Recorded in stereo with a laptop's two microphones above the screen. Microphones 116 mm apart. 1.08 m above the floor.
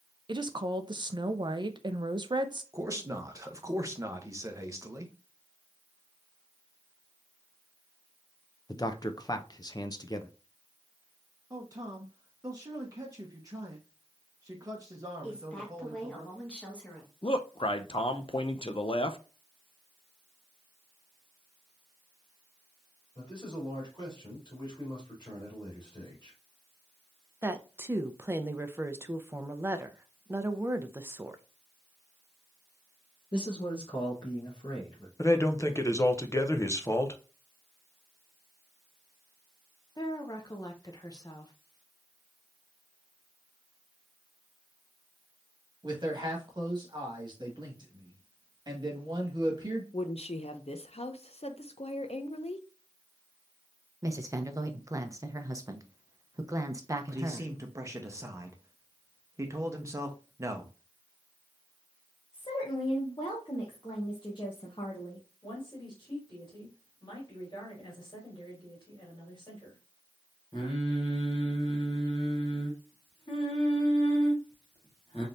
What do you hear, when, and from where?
0.3 s a woman speaking: 40° right (ahead or behind), 0.6 m
2.7 s a man speaking: 25° right (ahead or behind), 0.6 m
8.7 s a man speaking: 35° left (ahead or behind), 0.6 m
11.5 s a man speaking: 30° right (ahead or behind), 0.9 m
15.2 s a woman speaking: 10° left (ahead or behind), 1.4 m
17.2 s a man speaking: 50° left (ahead or behind), 0.5 m
23.1 s a man speaking: 40° left (ahead or behind), 2.5 m
27.4 s a woman speaking: 20° right (ahead or behind), 0.7 m
33.3 s a man speaking: 45° left (ahead or behind), 1.0 m
35.2 s a man speaking: 25° left (ahead or behind), 0.5 m
40.0 s a woman speaking: 35° left (ahead or behind), 0.6 m
45.8 s a man speaking: 40° right (ahead or behind), 1.4 m
49.9 s a woman speaking: 60° left (ahead or behind), 0.5 m
54.0 s a woman speaking: 30° right (ahead or behind), 0.8 m
57.1 s a man speaking: 25° right (ahead or behind), 0.8 m
62.3 s a woman speaking: 45° left (ahead or behind), 0.8 m
65.4 s a woman speaking: 45° left (ahead or behind), 2.5 m
70.5 s singing: 40° left (ahead or behind), 1.6 m